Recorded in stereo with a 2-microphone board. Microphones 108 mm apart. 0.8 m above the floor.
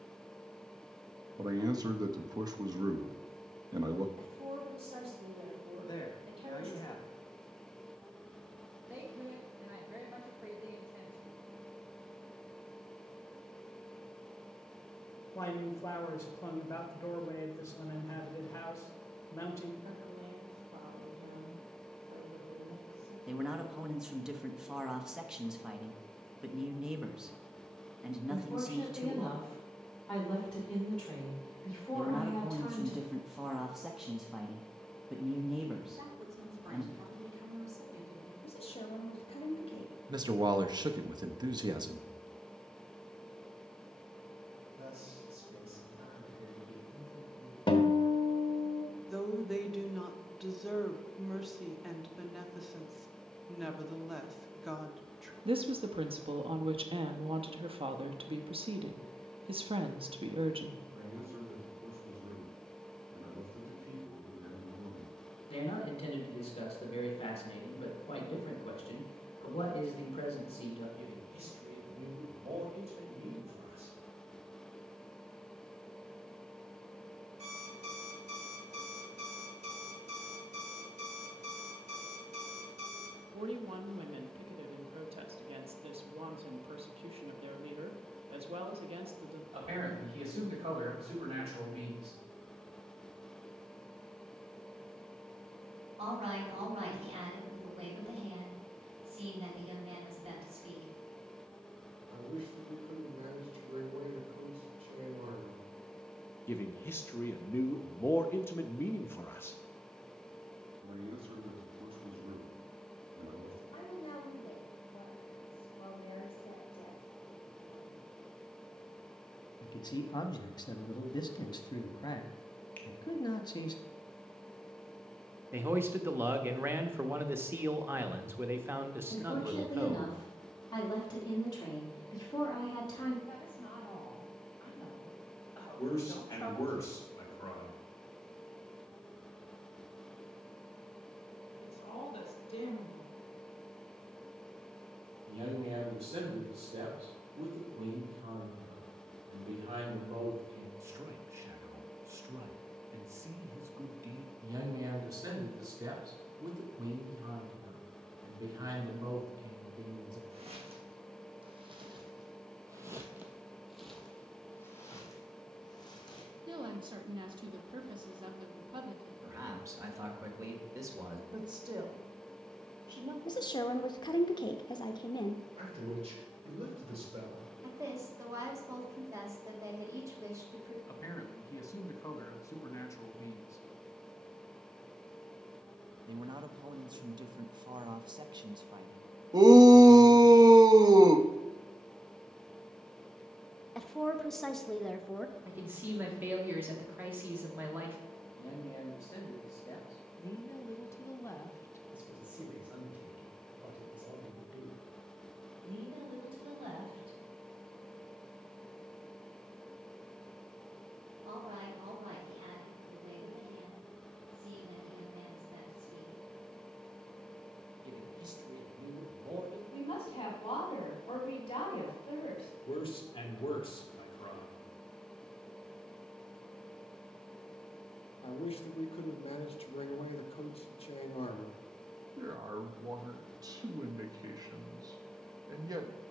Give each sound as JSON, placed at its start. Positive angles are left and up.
{"t": 1.4, "sound": "a man speaking", "side_deg": -40, "distance_m": 0.8}
{"t": 4.2, "sound": "a woman speaking", "side_deg": -65, "distance_m": 2.5}
{"t": 5.8, "sound": "a man speaking", "side_deg": 40, "distance_m": 1.1}
{"t": 8.9, "sound": "a woman speaking", "side_deg": -20, "distance_m": 1.0}
{"t": 15.3, "sound": "a man speaking", "side_deg": 25, "distance_m": 0.9}
{"t": 19.8, "sound": "a woman speaking", "side_deg": -75, "distance_m": 3.0}
{"t": 23.3, "sound": "a man speaking", "side_deg": -5, "distance_m": 0.9}
{"t": 28.3, "sound": "a woman speaking", "side_deg": 10, "distance_m": 2.0}
{"t": 31.9, "sound": "a man speaking", "side_deg": -5, "distance_m": 0.7}
{"t": 35.9, "sound": "a woman speaking", "side_deg": -30, "distance_m": 2.5}
{"t": 38.4, "sound": "a woman speaking", "side_deg": 65, "distance_m": 1.4}
{"t": 40.1, "sound": "a man speaking", "side_deg": -40, "distance_m": 0.6}
{"t": 44.8, "sound": "a man speaking", "side_deg": -60, "distance_m": 4.0}
{"t": 47.7, "sound": "a guitar", "side_deg": 50, "distance_m": 1.0}
{"t": 49.1, "sound": "a woman speaking", "side_deg": 0, "distance_m": 1.1}
{"t": 55.5, "sound": "a woman speaking", "side_deg": -60, "distance_m": 0.8}
{"t": 60.9, "sound": "a man speaking", "side_deg": -25, "distance_m": 2.0}
{"t": 65.5, "sound": "a man speaking", "side_deg": 70, "distance_m": 2.0}
{"t": 71.0, "sound": "a man speaking", "side_deg": -80, "distance_m": 3.5}
{"t": 77.4, "sound": "an alarm clock", "side_deg": -85, "distance_m": 2.5}
{"t": 83.3, "sound": "a woman speaking", "side_deg": -65, "distance_m": 1.0}
{"t": 89.5, "sound": "a man speaking", "side_deg": -70, "distance_m": 4.0}
{"t": 96.0, "sound": "a woman speaking", "side_deg": -65, "distance_m": 4.0}
{"t": 102.1, "sound": "a man speaking", "side_deg": -65, "distance_m": 3.0}
{"t": 106.5, "sound": "a man speaking", "side_deg": 20, "distance_m": 0.5}
{"t": 110.8, "sound": "a man speaking", "side_deg": -60, "distance_m": 1.8}
{"t": 113.7, "sound": "a woman speaking", "side_deg": 55, "distance_m": 1.5}
{"t": 119.6, "sound": "a man speaking", "side_deg": 40, "distance_m": 0.8}
{"t": 122.8, "sound": "a finger snap", "side_deg": 15, "distance_m": 1.0}
{"t": 125.5, "sound": "a man speaking", "side_deg": -20, "distance_m": 0.8}
{"t": 129.1, "sound": "a woman speaking", "side_deg": 40, "distance_m": 1.8}
{"t": 133.3, "sound": "a woman speaking", "side_deg": 15, "distance_m": 3.5}
{"t": 135.8, "sound": "a man speaking", "side_deg": 30, "distance_m": 2.5}
{"t": 141.6, "sound": "a woman speaking", "side_deg": 65, "distance_m": 2.0}
{"t": 145.3, "sound": "a man speaking", "side_deg": -75, "distance_m": 1.8}
{"t": 150.8, "sound": "a man speaking", "side_deg": -25, "distance_m": 1.1}
{"t": 154.4, "sound": "a man speaking", "side_deg": -40, "distance_m": 2.0}
{"t": 160.3, "sound": "footsteps", "side_deg": -65, "distance_m": 2.0}
{"t": 166.5, "sound": "a woman speaking", "side_deg": -45, "distance_m": 1.1}
{"t": 169.2, "sound": "a man speaking", "side_deg": -30, "distance_m": 1.4}
{"t": 171.3, "sound": "a woman speaking", "side_deg": -45, "distance_m": 1.6}
{"t": 173.2, "sound": "a woman speaking", "side_deg": 40, "distance_m": 0.7}
{"t": 175.6, "sound": "a man speaking", "side_deg": -70, "distance_m": 2.5}
{"t": 177.6, "sound": "a woman speaking", "side_deg": -30, "distance_m": 1.9}
{"t": 180.9, "sound": "a man speaking", "side_deg": 30, "distance_m": 0.9}
{"t": 186.1, "sound": "a man speaking", "side_deg": -45, "distance_m": 0.6}
{"t": 189.3, "sound": "a shout", "side_deg": -40, "distance_m": 0.7}
{"t": 193.8, "sound": "a woman speaking", "side_deg": 5, "distance_m": 0.7}
{"t": 195.4, "sound": "a woman speaking", "side_deg": -20, "distance_m": 1.8}
{"t": 198.3, "sound": "a man speaking", "side_deg": 30, "distance_m": 1.2}
{"t": 200.2, "sound": "a woman speaking", "side_deg": 25, "distance_m": 0.5}
{"t": 201.9, "sound": "a man speaking", "side_deg": -10, "distance_m": 2.5}
{"t": 205.6, "sound": "a woman speaking", "side_deg": -55, "distance_m": 4.0}
{"t": 211.2, "sound": "a woman speaking", "side_deg": -65, "distance_m": 1.7}
{"t": 217.8, "sound": "a man speaking", "side_deg": -45, "distance_m": 1.6}
{"t": 219.7, "sound": "a woman speaking", "side_deg": 55, "distance_m": 2.5}
{"t": 222.7, "sound": "a man speaking", "side_deg": 50, "distance_m": 1.7}
{"t": 228.2, "sound": "a man speaking", "side_deg": 65, "distance_m": 0.9}
{"t": 232.2, "sound": "a man speaking", "side_deg": -35, "distance_m": 0.8}